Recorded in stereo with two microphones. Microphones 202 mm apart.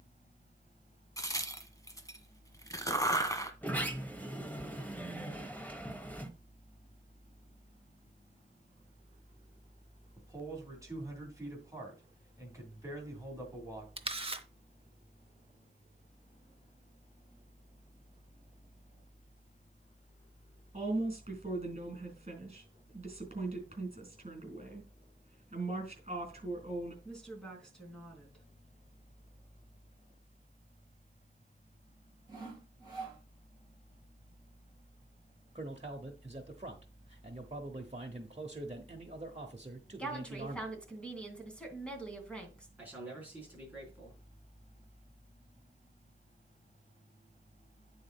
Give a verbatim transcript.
The poles were two hundred feet apart and could barely hold up a walk. Almost before the gnome had finished, the disappointed princess turned away and marched off to her own. Mister Baxter nodded. Colonel Talbot is at the front, and you'll probably find him closer than any other officer to the Gallantry Yankee Army. Found its convenience in a certain medley of ranks. I shall never cease to be grateful.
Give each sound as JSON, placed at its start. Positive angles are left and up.
{"t": 1.2, "sound": "a crack", "side_deg": 15, "distance_m": 1.0}
{"t": 3.6, "sound": "a sliding door", "side_deg": 10, "distance_m": 1.1}
{"t": 10.2, "sound": "a man speaking", "side_deg": -15, "distance_m": 3.0}
{"t": 14.0, "sound": "a camera shutter", "side_deg": -30, "distance_m": 0.7}
{"t": 20.7, "sound": "a woman speaking", "side_deg": -30, "distance_m": 4.0}
{"t": 27.1, "sound": "a woman speaking", "side_deg": 5, "distance_m": 4.0}
{"t": 32.3, "sound": "sawing", "side_deg": -20, "distance_m": 6.5}
{"t": 35.5, "sound": "a man speaking", "side_deg": -30, "distance_m": 1.1}
{"t": 40.0, "sound": "a woman speaking", "side_deg": 5, "distance_m": 2.5}
{"t": 42.8, "sound": "a man speaking", "side_deg": -10, "distance_m": 4.5}